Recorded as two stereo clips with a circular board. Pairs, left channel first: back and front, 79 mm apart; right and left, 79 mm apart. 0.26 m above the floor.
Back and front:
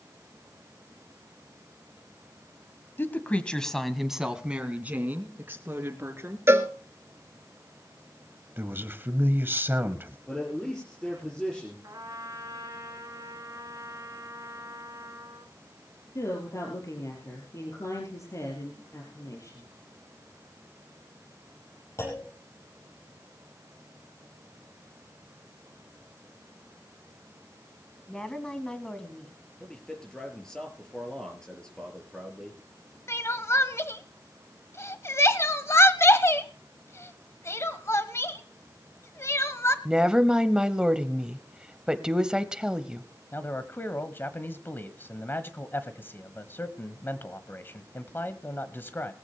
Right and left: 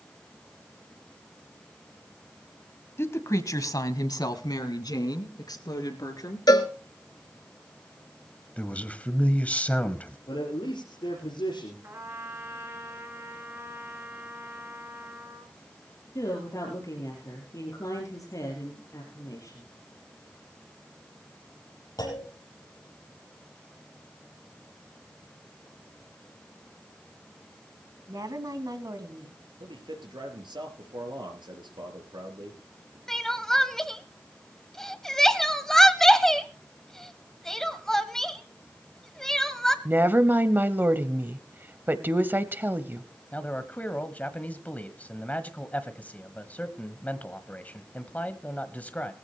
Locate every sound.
3.0 s a woman speaking: 130° right, 1.5 m; by 6.4 s 55° right, 3.5 m
6.5 s a cowbell: 60° right, 1.4 m
8.6 s a man speaking: 35° right, 1.3 m
10.3 s a man speaking: 100° right, 5.5 m
11.8 s a trumpet: 40° left, 3.5 m
16.1 s a woman speaking: 135° right, 5 m
22.0 s a clunk: 125° right, 7 m
28.1 s a woman speaking: 100° left, 2 m
29.6 s a man speaking: 100° left, 4.5 m
33.1 s crying: 170° right, 1.2 m
39.9 s a woman speaking: 70° left, 1.0 m
43.3 s a man speaking: 145° right, 1.4 m